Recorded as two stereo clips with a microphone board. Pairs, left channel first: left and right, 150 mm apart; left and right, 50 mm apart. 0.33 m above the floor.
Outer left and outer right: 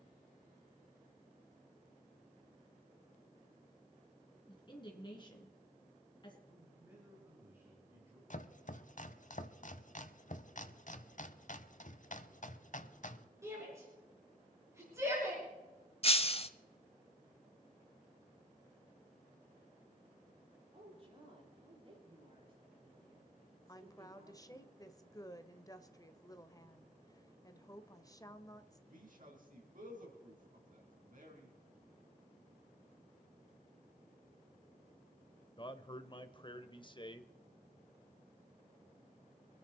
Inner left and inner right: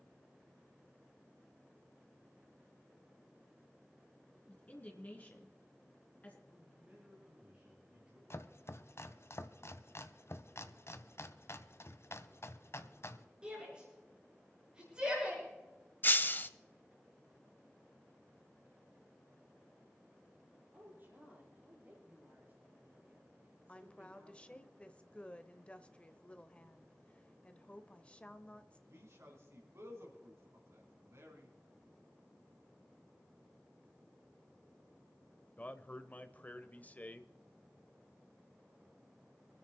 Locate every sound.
4.5 s a woman speaking: 30° left (ahead or behind), 3.5 m
6.5 s a man speaking: 20° right (ahead or behind), 4.5 m
8.3 s chopping: 60° left (ahead or behind), 0.8 m
13.4 s a shout: 20° right (ahead or behind), 5 m
16.0 s breaking glass: 40° left (ahead or behind), 0.7 m
20.7 s a woman speaking: 40° right (ahead or behind), 8 m
23.7 s a woman speaking: 25° left (ahead or behind), 1.0 m
28.9 s a man speaking: 65° right (ahead or behind), 4 m
35.6 s a man speaking: 30° left (ahead or behind), 1.0 m